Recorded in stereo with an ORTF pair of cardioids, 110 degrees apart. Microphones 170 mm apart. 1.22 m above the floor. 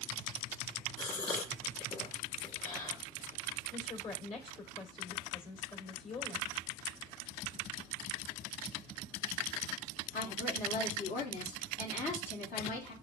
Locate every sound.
1.0 s a gasp: 30° left, 1.6 m
3.7 s a woman speaking: 55° left, 1.7 m
10.1 s a woman speaking: 65° left, 1.0 m